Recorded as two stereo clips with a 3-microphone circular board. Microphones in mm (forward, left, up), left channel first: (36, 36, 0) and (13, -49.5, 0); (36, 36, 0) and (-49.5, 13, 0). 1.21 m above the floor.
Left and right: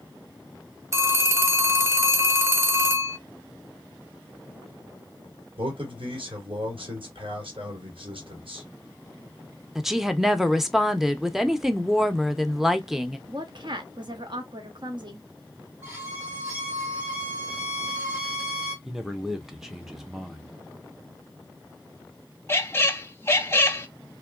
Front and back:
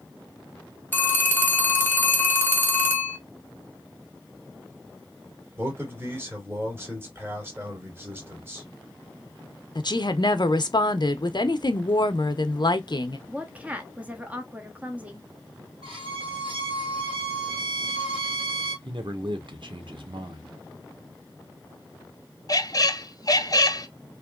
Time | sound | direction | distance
0.9 | a phone ringing | 50° right | 0.9 m
5.6 | a man speaking | 100° right | 1.8 m
9.8 | a woman speaking | 20° right | 0.6 m
13.3 | a woman speaking | 95° right | 1.0 m
15.8 | a violin | 165° right | 2.5 m
18.9 | a man speaking | 170° left | 1.0 m
22.5 | a squeak | 25° left | 0.6 m